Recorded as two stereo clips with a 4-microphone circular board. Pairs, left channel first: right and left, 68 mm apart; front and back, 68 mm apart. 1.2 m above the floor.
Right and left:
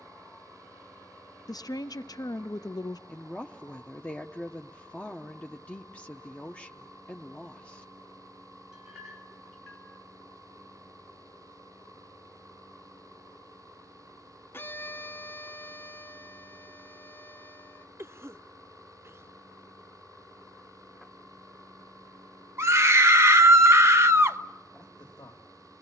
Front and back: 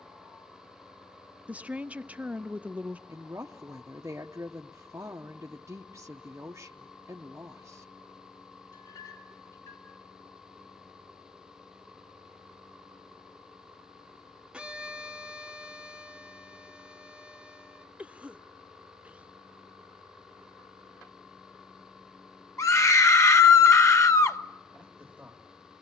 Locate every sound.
1.5 s a woman speaking: 110° right, 0.6 m
3.1 s a woman speaking: 155° right, 0.7 m
8.7 s a clink: 5° left, 5.5 m
14.5 s a violin: 115° right, 0.6 m
18.0 s a cough: 115° left, 0.5 m
22.6 s a scream: 40° left, 1.0 m
24.8 s a man speaking: 110° right, 2 m